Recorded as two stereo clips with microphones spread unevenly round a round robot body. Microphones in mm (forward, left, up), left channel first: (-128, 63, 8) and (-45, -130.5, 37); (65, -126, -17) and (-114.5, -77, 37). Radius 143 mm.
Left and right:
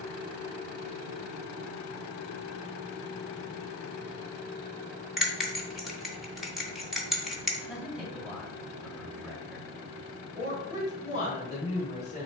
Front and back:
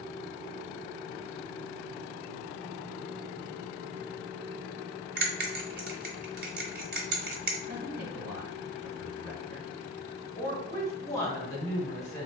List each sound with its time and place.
5.2 s a bell: 165° right, 1.0 m
7.7 s a man speaking: 160° right, 1.5 m
10.3 s a woman speaking: 10° left, 1.2 m